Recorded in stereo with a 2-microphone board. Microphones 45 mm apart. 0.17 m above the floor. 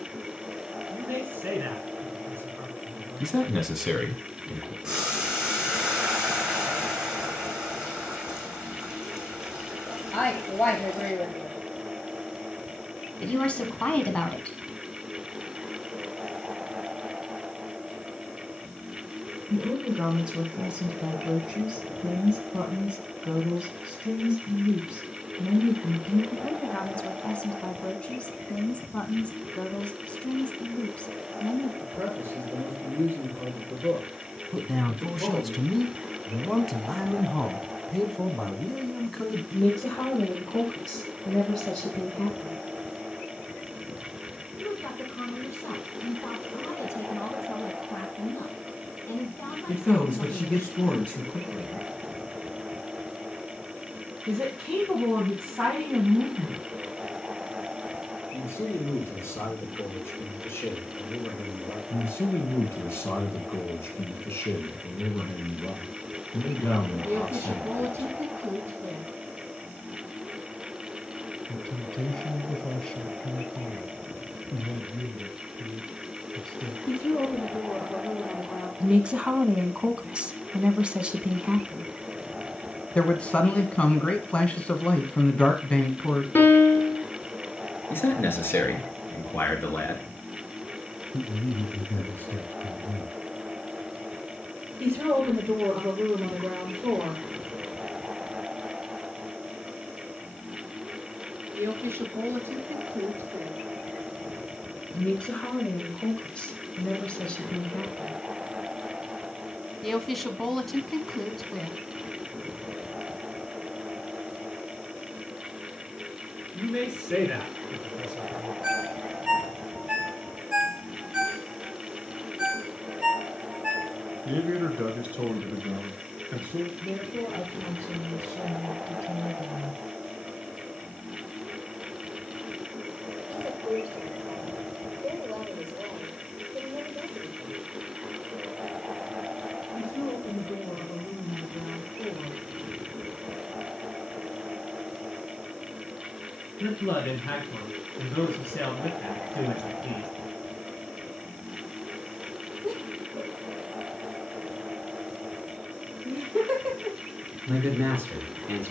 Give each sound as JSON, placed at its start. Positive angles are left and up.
{"t": 0.9, "sound": "a man speaking", "side_deg": -45, "distance_m": 2.5}
{"t": 3.2, "sound": "a man speaking", "side_deg": -10, "distance_m": 1.0}
{"t": 4.8, "sound": "boiling", "side_deg": -20, "distance_m": 5.0}
{"t": 10.1, "sound": "a woman speaking", "side_deg": 20, "distance_m": 4.0}
{"t": 13.2, "sound": "a woman speaking", "side_deg": 25, "distance_m": 1.2}
{"t": 19.5, "sound": "a woman speaking", "side_deg": -20, "distance_m": 1.9}
{"t": 26.3, "sound": "a woman speaking", "side_deg": 25, "distance_m": 1.2}
{"t": 31.8, "sound": "a man speaking", "side_deg": -45, "distance_m": 3.5}
{"t": 34.5, "sound": "a man speaking", "side_deg": 0, "distance_m": 1.0}
{"t": 39.5, "sound": "a woman speaking", "side_deg": 15, "distance_m": 3.0}
{"t": 44.6, "sound": "a woman speaking", "side_deg": 55, "distance_m": 4.0}
{"t": 49.7, "sound": "a man speaking", "side_deg": 20, "distance_m": 2.0}
{"t": 54.3, "sound": "a woman speaking", "side_deg": -20, "distance_m": 4.5}
{"t": 58.3, "sound": "a man speaking", "side_deg": 45, "distance_m": 4.0}
{"t": 61.9, "sound": "a man speaking", "side_deg": 55, "distance_m": 4.0}
{"t": 67.0, "sound": "a woman speaking", "side_deg": -50, "distance_m": 5.0}
{"t": 71.5, "sound": "a man speaking", "side_deg": 15, "distance_m": 1.5}
{"t": 76.9, "sound": "a woman speaking", "side_deg": 50, "distance_m": 4.5}
{"t": 78.8, "sound": "a woman speaking", "side_deg": -25, "distance_m": 1.1}
{"t": 83.0, "sound": "a man speaking", "side_deg": 25, "distance_m": 1.5}
{"t": 86.3, "sound": "a piano", "side_deg": 45, "distance_m": 1.8}
{"t": 87.9, "sound": "a man speaking", "side_deg": 50, "distance_m": 2.0}
{"t": 91.1, "sound": "a man speaking", "side_deg": 40, "distance_m": 2.0}
{"t": 94.8, "sound": "a woman speaking", "side_deg": -40, "distance_m": 4.5}
{"t": 101.5, "sound": "a woman speaking", "side_deg": -55, "distance_m": 1.9}
{"t": 104.9, "sound": "a woman speaking", "side_deg": 25, "distance_m": 2.0}
{"t": 109.8, "sound": "a woman speaking", "side_deg": 5, "distance_m": 1.1}
{"t": 116.5, "sound": "a man speaking", "side_deg": -5, "distance_m": 2.0}
{"t": 118.6, "sound": "a ringtone", "side_deg": -15, "distance_m": 1.4}
{"t": 124.2, "sound": "a man speaking", "side_deg": -35, "distance_m": 2.0}
{"t": 126.8, "sound": "a woman speaking", "side_deg": 55, "distance_m": 3.5}
{"t": 133.3, "sound": "a woman speaking", "side_deg": -25, "distance_m": 5.0}
{"t": 139.7, "sound": "a woman speaking", "side_deg": 55, "distance_m": 2.5}
{"t": 146.6, "sound": "a man speaking", "side_deg": 30, "distance_m": 2.0}
{"t": 152.6, "sound": "laughter", "side_deg": -30, "distance_m": 4.0}
{"t": 157.5, "sound": "a man speaking", "side_deg": -45, "distance_m": 3.5}